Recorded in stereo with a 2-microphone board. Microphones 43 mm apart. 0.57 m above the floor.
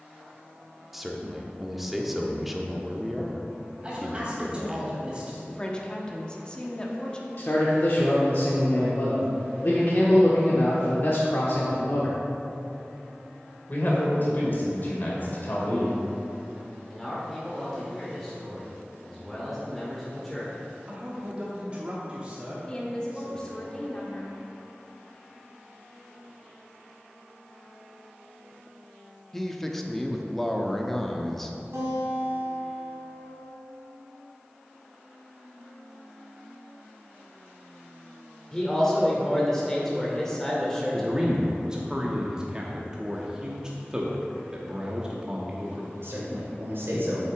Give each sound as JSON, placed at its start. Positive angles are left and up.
{"t": 0.9, "sound": "a man speaking", "side_deg": -10, "distance_m": 0.8}
{"t": 3.8, "sound": "a man speaking", "side_deg": -25, "distance_m": 2.5}
{"t": 5.5, "sound": "a woman speaking", "side_deg": 20, "distance_m": 0.9}
{"t": 7.4, "sound": "a man speaking", "side_deg": 55, "distance_m": 1.0}
{"t": 13.7, "sound": "a man speaking", "side_deg": 50, "distance_m": 2.0}
{"t": 16.9, "sound": "a man speaking", "side_deg": 0, "distance_m": 1.5}
{"t": 20.9, "sound": "a man speaking", "side_deg": -30, "distance_m": 1.0}
{"t": 22.7, "sound": "a woman speaking", "side_deg": 20, "distance_m": 1.0}
{"t": 29.3, "sound": "a man speaking", "side_deg": 0, "distance_m": 0.6}
{"t": 31.7, "sound": "a guitar", "side_deg": -80, "distance_m": 2.5}
{"t": 38.5, "sound": "a man speaking", "side_deg": 15, "distance_m": 1.9}
{"t": 40.9, "sound": "a man speaking", "side_deg": -20, "distance_m": 0.8}
{"t": 46.0, "sound": "a man speaking", "side_deg": -65, "distance_m": 2.5}